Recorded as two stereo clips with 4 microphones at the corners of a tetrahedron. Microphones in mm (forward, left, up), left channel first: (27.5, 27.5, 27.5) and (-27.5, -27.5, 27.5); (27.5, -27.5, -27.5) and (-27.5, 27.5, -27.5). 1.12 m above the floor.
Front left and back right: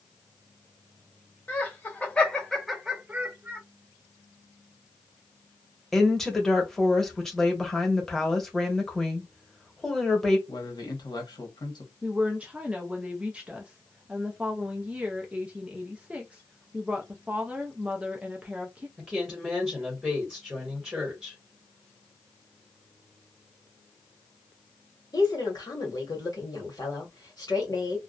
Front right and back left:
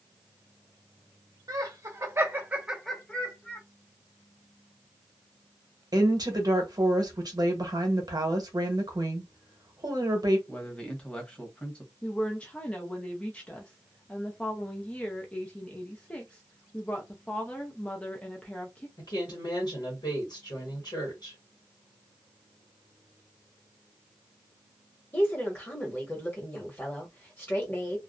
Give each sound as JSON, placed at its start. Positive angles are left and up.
{"t": 1.5, "sound": "laughter", "azimuth_deg": 105, "distance_m": 0.8}
{"t": 5.9, "sound": "a woman speaking", "azimuth_deg": 130, "distance_m": 0.9}
{"t": 10.5, "sound": "a man speaking", "azimuth_deg": 30, "distance_m": 1.0}
{"t": 12.0, "sound": "a woman speaking", "azimuth_deg": -90, "distance_m": 0.5}
{"t": 19.0, "sound": "a woman speaking", "azimuth_deg": -50, "distance_m": 1.3}
{"t": 25.1, "sound": "a woman speaking", "azimuth_deg": 15, "distance_m": 1.2}